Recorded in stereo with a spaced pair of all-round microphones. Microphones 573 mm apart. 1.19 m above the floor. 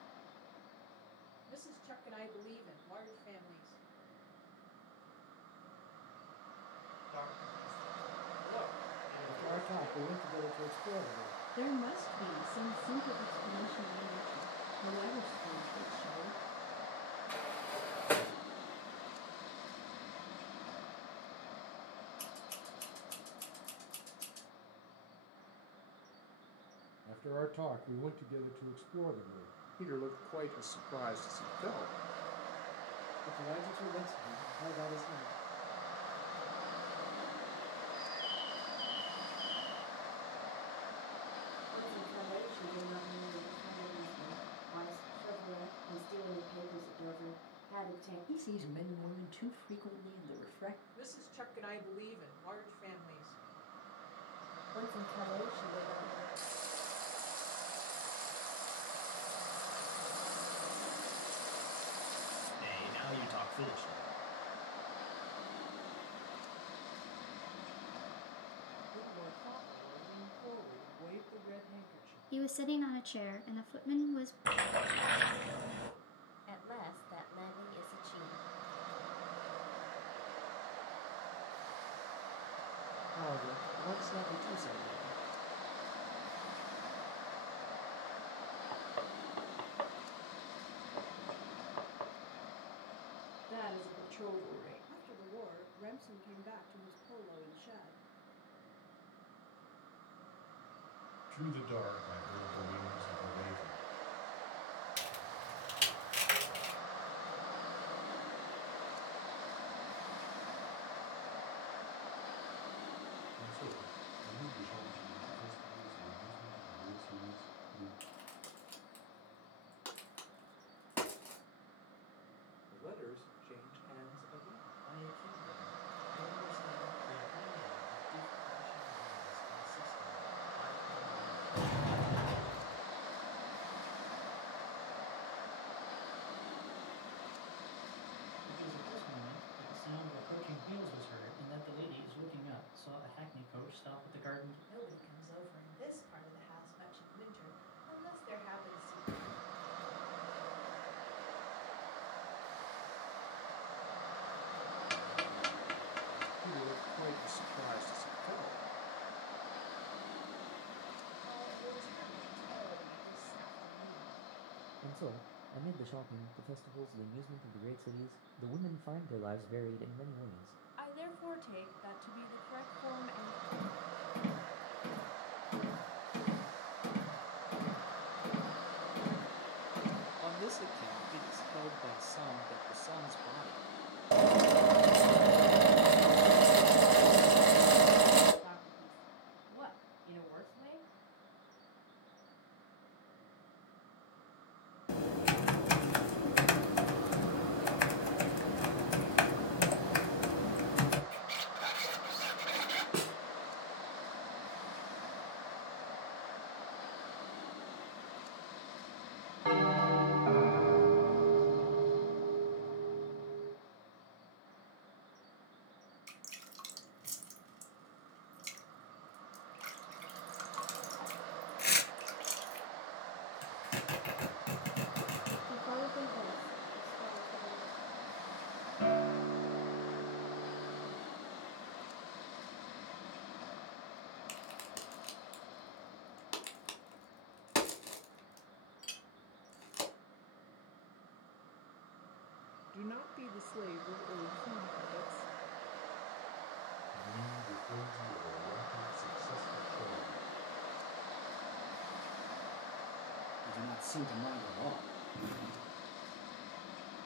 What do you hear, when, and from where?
1.5 s a woman speaking: 5° left (ahead or behind), 4 m
7.1 s a man speaking: 60° left (ahead or behind), 2.5 m
9.2 s a man speaking: 15° right (ahead or behind), 1.2 m
11.6 s a woman speaking: 25° left (ahead or behind), 1.3 m
17.3 s a sliding door: 5° left (ahead or behind), 1.3 m
22.2 s scissors: 75° left (ahead or behind), 2.5 m
27.1 s a man speaking: 50° right (ahead or behind), 0.7 m
29.8 s a man speaking: 5° left (ahead or behind), 1.1 m
33.2 s a man speaking: 5° right (ahead or behind), 1.9 m
37.9 s a bird: 40° right (ahead or behind), 1.3 m
41.7 s a woman speaking: 30° left (ahead or behind), 2.5 m
48.3 s a man speaking: 40° left (ahead or behind), 1.4 m
51.0 s a woman speaking: 5° left (ahead or behind), 3.5 m
54.7 s a woman speaking: 65° right (ahead or behind), 3 m
56.4 s frying: 15° right (ahead or behind), 1.2 m
62.6 s a man speaking: 60° left (ahead or behind), 1.5 m
68.9 s a woman speaking: 85° right, 0.9 m
72.3 s a woman speaking: 25° left (ahead or behind), 0.6 m
74.5 s a splash: 20° right (ahead or behind), 1.1 m
76.5 s a woman speaking: 55° left (ahead or behind), 0.9 m
83.2 s a man speaking: 5° left (ahead or behind), 1.2 m
88.7 s knocking: 45° right (ahead or behind), 0.9 m
93.5 s a woman speaking: 20° left (ahead or behind), 3 m
94.9 s a woman speaking: 15° right (ahead or behind), 1.2 m
101.3 s a man speaking: 55° left (ahead or behind), 2.5 m
105.0 s a crack: 15° right (ahead or behind), 3.5 m
113.4 s a man speaking: centre (ahead or behind), 3 m
118.0 s a crack: 5° left (ahead or behind), 2.5 m
122.7 s a man speaking: centre (ahead or behind), 3 m
124.9 s a man speaking: 20° right (ahead or behind), 2 m
131.5 s a sliding door: 40° left (ahead or behind), 1.5 m
138.5 s a man speaking: 50° right (ahead or behind), 3 m
144.7 s a woman speaking: 65° left (ahead or behind), 3.5 m
149.1 s a thud: 20° left (ahead or behind), 1.3 m
154.9 s ticking: centre (ahead or behind), 1.0 m
156.4 s a man speaking: 45° left (ahead or behind), 0.9 m
161.2 s a woman speaking: 70° left (ahead or behind), 1.4 m
164.8 s a man speaking: 70° right (ahead or behind), 0.5 m
170.8 s a woman speaking: 45° left (ahead or behind), 0.8 m
173.5 s a rattle: 30° right (ahead or behind), 3 m
180.2 s a man speaking: 10° right (ahead or behind), 0.7 m
184.1 s a drill: 40° right (ahead or behind), 0.6 m
188.4 s a man speaking: 40° right (ahead or behind), 1.0 m
194.9 s typing on a keyboard: 50° left (ahead or behind), 0.7 m
201.1 s a squeak: 55° right (ahead or behind), 0.7 m
202.9 s a snare drum: 30° right (ahead or behind), 0.8 m
209.4 s a bell: 60° right (ahead or behind), 1.3 m
216.1 s dripping: 35° right (ahead or behind), 0.8 m
221.6 s tearing paper: 20° left (ahead or behind), 0.5 m
223.4 s a zipper: 55° left (ahead or behind), 2 m
225.5 s a woman speaking: 5° right (ahead or behind), 2.5 m
228.8 s a guitar: 65° left (ahead or behind), 3 m
234.3 s a crack: 40° left (ahead or behind), 1.2 m
238.8 s a clink: 15° left (ahead or behind), 0.9 m
242.7 s a woman speaking: 15° right (ahead or behind), 0.6 m
246.9 s a man speaking: 5° left (ahead or behind), 4 m
253.4 s a man speaking: 15° left (ahead or behind), 1.5 m
255.2 s an explosion: 30° right (ahead or behind), 0.9 m